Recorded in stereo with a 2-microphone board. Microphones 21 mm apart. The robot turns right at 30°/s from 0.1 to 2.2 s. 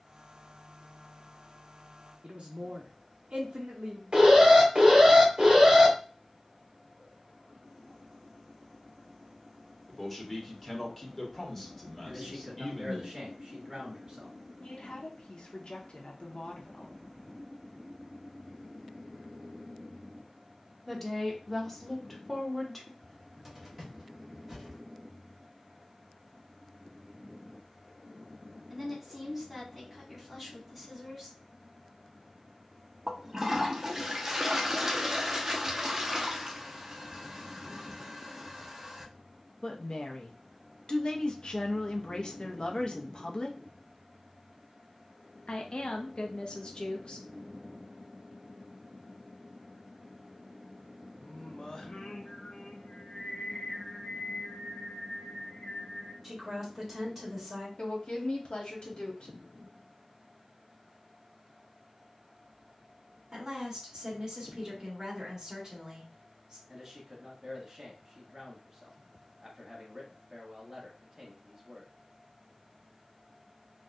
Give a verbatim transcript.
It was more, infinitely. The Bolsheviki cannot keep their promises to the masses. And she could not bear the shame. She drowned herself. He had had a piece rejected at the vaudeville. The day thus looked forward to. And then it seems that they cut your flesh with the scissors. But Mary, do ladies generally embrace their lovers in public? I am, good Missus Jukes. She crossed the tent to the side. It will give me pleasure to do it. At last, said Missus Peterkin rather uncertainly. And as she could not bear the shame, she drowned herself, after having written a farewell letter containing these words.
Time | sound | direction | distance
2.2 | a man speaking | 85° right | 0.5 m
4.1 | an alarm | 45° right (ahead or behind) | 1.8 m
9.9 | a man speaking | 10° left (ahead or behind) | 1.3 m
12.1 | a man speaking | 30° right (ahead or behind) | 1.8 m
14.6 | a woman speaking | 65° left (ahead or behind) | 0.9 m
20.9 | a woman speaking | 5° left (ahead or behind) | 0.9 m
23.0 | a cupboard door | 10° right (ahead or behind) | 1.4 m
28.7 | a woman speaking | centre (ahead or behind) | 2 m
33.1 | a toilet flushing | 25° right (ahead or behind) | 0.6 m
39.6 | a woman speaking | 40° left (ahead or behind) | 0.6 m
45.5 | a woman speaking | 50° left (ahead or behind) | 0.5 m
51.2 | singing | 45° left (ahead or behind) | 0.7 m
56.2 | a woman speaking | centre (ahead or behind) | 1.5 m
57.8 | a woman speaking | 80° left | 1.0 m
63.3 | a woman speaking | 30° right (ahead or behind) | 1.8 m
66.7 | a man speaking | 20° right (ahead or behind) | 1.4 m